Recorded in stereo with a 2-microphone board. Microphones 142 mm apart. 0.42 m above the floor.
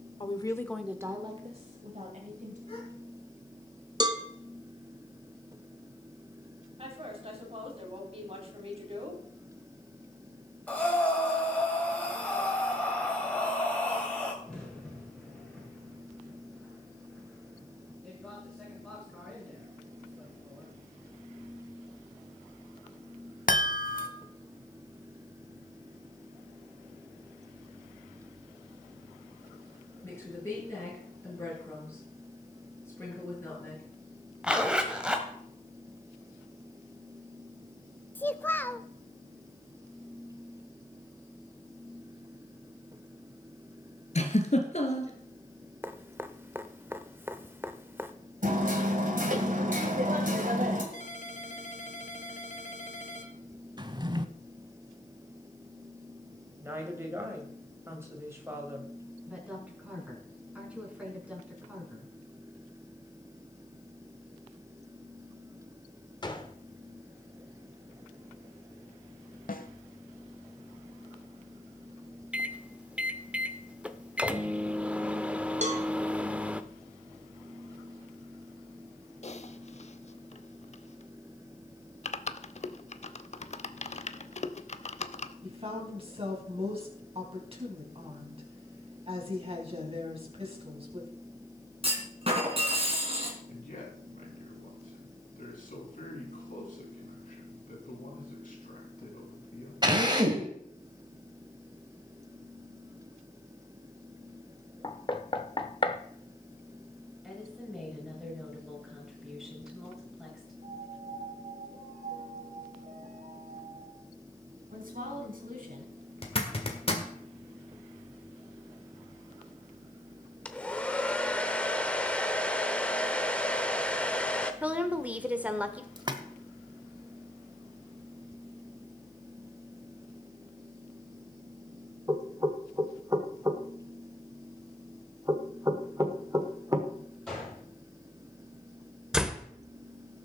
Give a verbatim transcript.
Are we really going to die like this without anything to do? At first, I suppose there won't be much for me to do. They dropped the second boxcar in there. Mix with a beaten egg and breadcrumbs. Sprinkle with nutmeg. Neither did I, answered his father. But Doctor Carver, aren't you afraid of Doctor Carver? Found himself most opportunely armed, as he had Javert's pistols with him. And yet, my dear Watson, there is so very close a connection that the one is extracted over the other. Edison made another notable contribution to multiplexed. When swallowed in solution, children believe it is unlucky.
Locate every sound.
0.2 s a woman speaking: 35° left (ahead or behind), 1.2 m; by 2.6 s 55° right (ahead or behind), 2.5 m
2.7 s a gasp: 40° left (ahead or behind), 3 m
4.0 s a cowbell: 30° right (ahead or behind), 0.8 m
6.8 s a woman speaking: 40° right (ahead or behind), 3 m
10.7 s breathing: 10° left (ahead or behind), 2.5 m
14.4 s a crack: 5° left (ahead or behind), 4.5 m
18.0 s a man speaking: 5° left (ahead or behind), 5.5 m
23.5 s a chime: 70° left (ahead or behind), 1.1 m
30.0 s a woman speaking: 20° left (ahead or behind), 7.5 m
34.4 s a zipper: 5° right (ahead or behind), 1.3 m
38.1 s a child speaking: 15° left (ahead or behind), 0.6 m
44.1 s a giggle: 50° left (ahead or behind), 1.4 m
45.8 s dripping: 15° right (ahead or behind), 0.6 m
48.4 s hammering: 65° right (ahead or behind), 2 m
50.9 s a ringtone: 55° left (ahead or behind), 1.3 m
53.8 s a drawer: 30° right (ahead or behind), 0.6 m
56.6 s a woman speaking: 15° right (ahead or behind), 2.5 m
59.3 s a woman speaking: 10° right (ahead or behind), 4.5 m
66.2 s a gunshot: 30° left (ahead or behind), 0.9 m
69.5 s a snare drum: 70° left (ahead or behind), 0.9 m
72.3 s a microwave: 10° right (ahead or behind), 0.6 m
75.6 s a cowbell: 55° right (ahead or behind), 1.2 m
79.2 s typing on a keyboard: 50° left (ahead or behind), 0.6 m
85.4 s a woman speaking: 40° right (ahead or behind), 3.5 m
91.8 s a clunk: 40° right (ahead or behind), 2.5 m
93.5 s a man speaking: 65° left (ahead or behind), 4.5 m
99.8 s a drill: 30° right (ahead or behind), 1.8 m
104.8 s knocking: 35° left (ahead or behind), 0.7 m
107.2 s a woman speaking: centre (ahead or behind), 6.5 m
110.6 s a piano: 65° right (ahead or behind), 2.5 m
114.7 s a woman speaking: 75° right (ahead or behind), 4 m
116.2 s a zipper: 40° left (ahead or behind), 1.7 m
120.5 s a hair dryer: 10° left (ahead or behind), 0.8 m
124.6 s a woman speaking: 10° right (ahead or behind), 1.2 m
126.0 s a splash: 30° right (ahead or behind), 0.9 m
132.1 s knocking: 25° right (ahead or behind), 1.1 m
137.3 s a gunshot: 5° left (ahead or behind), 7 m
139.1 s a door slam: 5° right (ahead or behind), 1.1 m